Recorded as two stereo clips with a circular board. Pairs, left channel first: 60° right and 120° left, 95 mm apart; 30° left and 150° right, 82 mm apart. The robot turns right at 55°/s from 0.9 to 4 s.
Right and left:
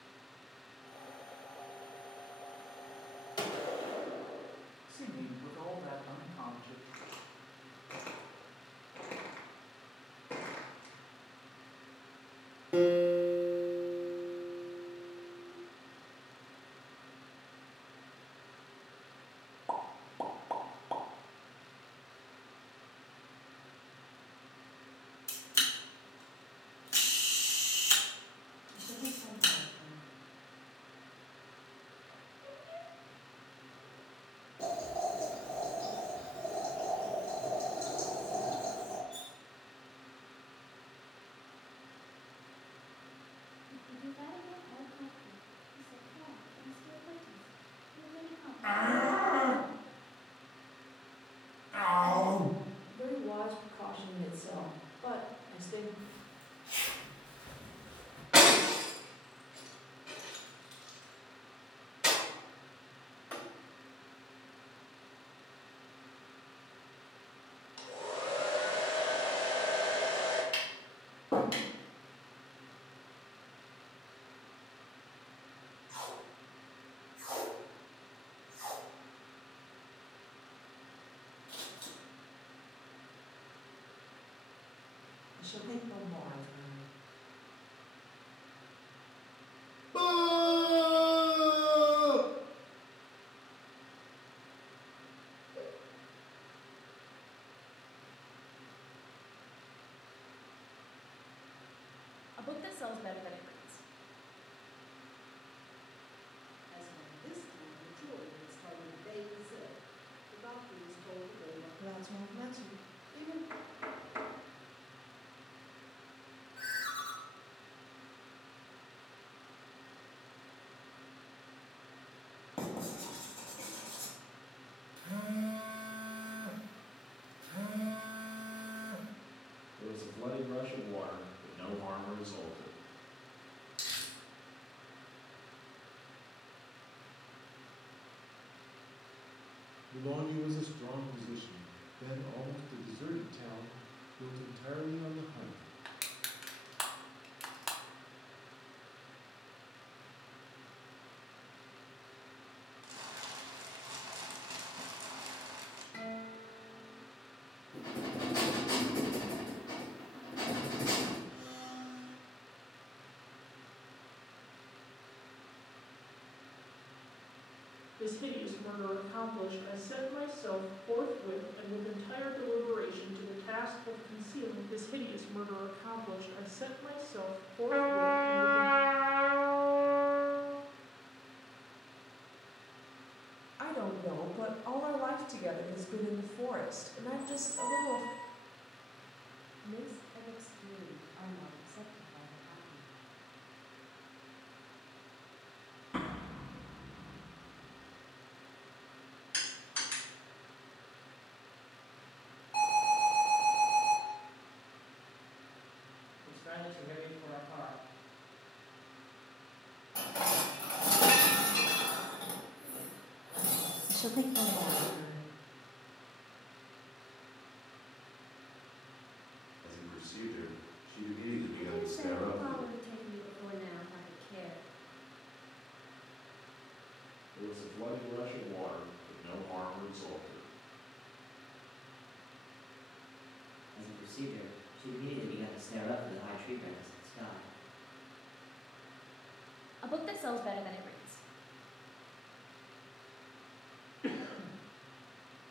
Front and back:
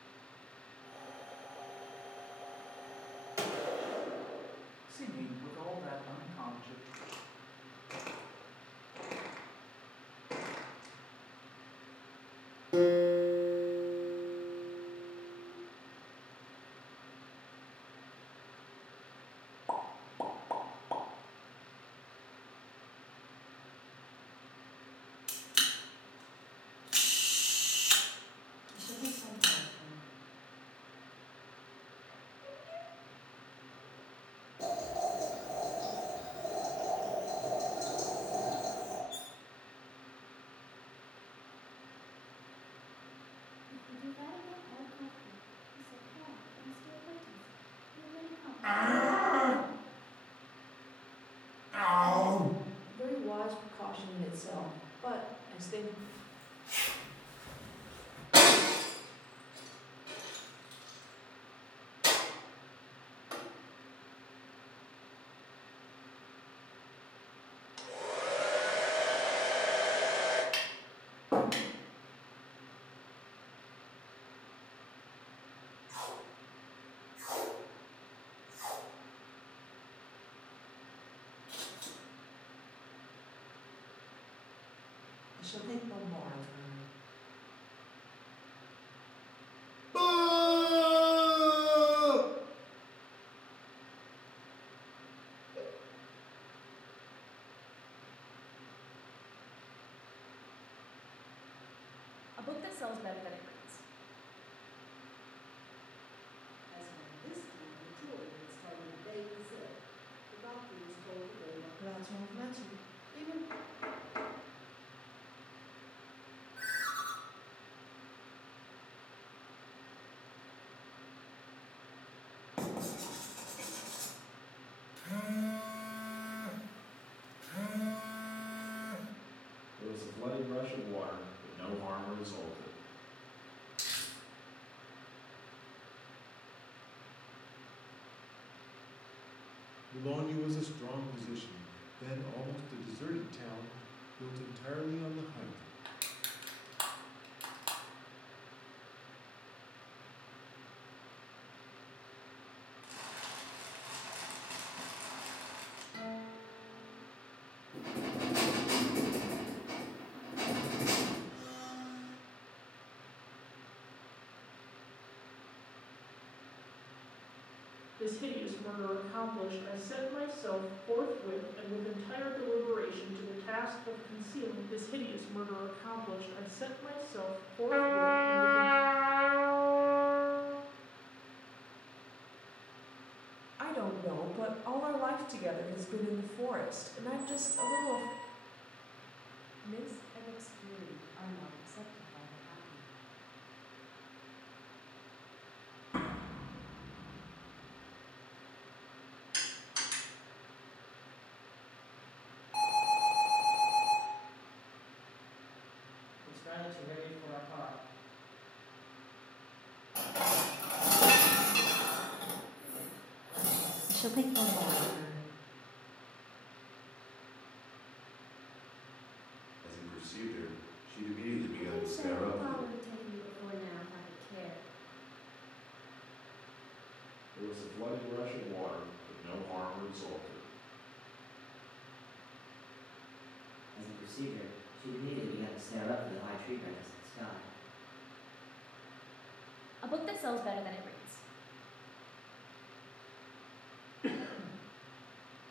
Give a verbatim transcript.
See me with all that unconscious. Very wise precaution in itself, but as they she'll take one more. A book that sells better than it reads. As from this time, the children is told the day is ill. The doctor is told the day of God's own blessing. Even There was a bloody rush of water, but no harm resulted. Boulogne was a strong position, then almost a deserted town, built entirely on the height. This hideous murder accomplished, I set myself forthwith and with entire deliberation to the task of concealing this hideous murder accomplished, I set myself forthwith and with I don't know, but all our life together has been in the forest, and I'm just a little Miss and exclude are not accepted by the happy. To ready for our car. She'll take one more. As he pursued her, she immediately began to stare up. There was a bloody rush of water, but no harm resulted. As he pursued her, she immediately began to stare up at the high tree branches of the sky. A book that sells better than it reads.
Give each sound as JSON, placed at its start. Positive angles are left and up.
{"t": 3.4, "sound": "a gunshot", "azimuth_deg": -100, "distance_m": 1.1}
{"t": 4.9, "sound": "a man speaking", "azimuth_deg": -45, "distance_m": 1.4}
{"t": 6.8, "sound": "a crack", "azimuth_deg": -40, "distance_m": 1.1}
{"t": 12.7, "sound": "a guitar", "azimuth_deg": -170, "distance_m": 0.7}
{"t": 19.7, "sound": "a pop", "azimuth_deg": 40, "distance_m": 0.6}
{"t": 25.3, "sound": "a camera shutter", "azimuth_deg": -75, "distance_m": 0.9}
{"t": 28.7, "sound": "a woman speaking", "azimuth_deg": -70, "distance_m": 2.5}
{"t": 32.1, "sound": "a squeak", "azimuth_deg": 65, "distance_m": 1.0}
{"t": 34.6, "sound": "boiling", "azimuth_deg": -120, "distance_m": 2.0}
{"t": 39.1, "sound": "cutlery clinking", "azimuth_deg": -140, "distance_m": 2.0}
{"t": 43.7, "sound": "a woman speaking", "azimuth_deg": -135, "distance_m": 1.2}
{"t": 48.6, "sound": "a shout", "azimuth_deg": -85, "distance_m": 0.9}
{"t": 52.9, "sound": "a woman speaking", "azimuth_deg": -45, "distance_m": 1.5}
{"t": 56.0, "sound": "a zipper", "azimuth_deg": -35, "distance_m": 1.9}
{"t": 58.3, "sound": "breaking glass", "azimuth_deg": -160, "distance_m": 1.6}
{"t": 63.3, "sound": "tapping", "azimuth_deg": -130, "distance_m": 2.0}
{"t": 67.8, "sound": "a hair dryer", "azimuth_deg": -65, "distance_m": 1.2}
{"t": 70.5, "sound": "tapping", "azimuth_deg": -60, "distance_m": 1.8}
{"t": 75.9, "sound": "tape being pulled", "azimuth_deg": -95, "distance_m": 1.7}
{"t": 81.5, "sound": "scissors", "azimuth_deg": -80, "distance_m": 2.0}
{"t": 85.4, "sound": "a woman speaking", "azimuth_deg": -70, "distance_m": 1.9}
{"t": 89.9, "sound": "a scream", "azimuth_deg": -60, "distance_m": 0.7}
{"t": 95.5, "sound": "a cowbell", "azimuth_deg": -70, "distance_m": 0.8}
{"t": 102.4, "sound": "a woman speaking", "azimuth_deg": -115, "distance_m": 0.5}
{"t": 106.7, "sound": "a woman speaking", "azimuth_deg": -155, "distance_m": 1.2}
{"t": 111.8, "sound": "a woman speaking", "azimuth_deg": 140, "distance_m": 0.8}
{"t": 113.5, "sound": "knocking", "azimuth_deg": 60, "distance_m": 0.7}
{"t": 116.6, "sound": "a ringtone", "azimuth_deg": -40, "distance_m": 0.8}
{"t": 122.6, "sound": "writing", "azimuth_deg": -55, "distance_m": 1.4}
{"t": 125.0, "sound": "a phone buzzing", "azimuth_deg": 125, "distance_m": 0.6}
{"t": 129.8, "sound": "a man speaking", "azimuth_deg": -125, "distance_m": 0.8}
{"t": 133.8, "sound": "crumpling", "azimuth_deg": -95, "distance_m": 1.2}
{"t": 139.9, "sound": "a man speaking", "azimuth_deg": 120, "distance_m": 0.7}
{"t": 145.8, "sound": "crushing", "azimuth_deg": -155, "distance_m": 0.5}
{"t": 152.8, "sound": "crumpling", "azimuth_deg": 150, "distance_m": 0.8}
{"t": 155.9, "sound": "a guitar", "azimuth_deg": -130, "distance_m": 0.7}
{"t": 157.7, "sound": "breathing", "azimuth_deg": -105, "distance_m": 2.0}
{"t": 161.3, "sound": "a blender", "azimuth_deg": 135, "distance_m": 1.1}
{"t": 168.0, "sound": "a woman speaking", "azimuth_deg": -85, "distance_m": 1.9}
{"t": 174.7, "sound": "a woman speaking", "azimuth_deg": 80, "distance_m": 0.6}
{"t": 177.7, "sound": "a trumpet", "azimuth_deg": 160, "distance_m": 0.7}
{"t": 183.6, "sound": "a woman speaking", "azimuth_deg": -95, "distance_m": 0.8}
{"t": 187.1, "sound": "a squeak", "azimuth_deg": -155, "distance_m": 1.4}
{"t": 189.6, "sound": "a woman speaking", "azimuth_deg": 115, "distance_m": 0.8}
{"t": 195.9, "sound": "an explosion", "azimuth_deg": 25, "distance_m": 0.6}
{"t": 199.3, "sound": "crushing", "azimuth_deg": -130, "distance_m": 2.0}
{"t": 202.5, "sound": "an alarm", "azimuth_deg": -80, "distance_m": 1.7}
{"t": 206.2, "sound": "a man speaking", "azimuth_deg": 5, "distance_m": 1.0}
{"t": 209.9, "sound": "dishes clattering", "azimuth_deg": -15, "distance_m": 1.2}
{"t": 213.9, "sound": "a woman speaking", "azimuth_deg": -85, "distance_m": 0.6}
{"t": 219.6, "sound": "a man speaking", "azimuth_deg": -25, "distance_m": 1.2}
{"t": 221.6, "sound": "a woman speaking", "azimuth_deg": -135, "distance_m": 1.1}
{"t": 227.3, "sound": "a man speaking", "azimuth_deg": -100, "distance_m": 1.1}
{"t": 233.8, "sound": "a man speaking", "azimuth_deg": -145, "distance_m": 2.0}
{"t": 239.8, "sound": "a woman speaking", "azimuth_deg": -5, "distance_m": 0.5}
{"t": 244.0, "sound": "a cough", "azimuth_deg": -5, "distance_m": 0.6}